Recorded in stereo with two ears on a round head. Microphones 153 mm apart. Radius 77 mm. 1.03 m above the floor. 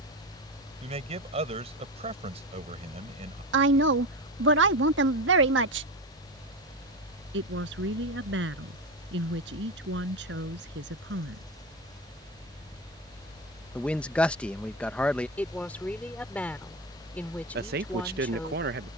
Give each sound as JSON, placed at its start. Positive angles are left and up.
{"t": 0.8, "sound": "a man speaking", "side_deg": -40}
{"t": 3.5, "sound": "a woman speaking", "side_deg": -75}
{"t": 7.3, "sound": "a woman speaking", "side_deg": -75}
{"t": 13.8, "sound": "a man speaking", "side_deg": 5}
{"t": 15.4, "sound": "a woman speaking", "side_deg": 10}
{"t": 17.6, "sound": "a man speaking", "side_deg": -60}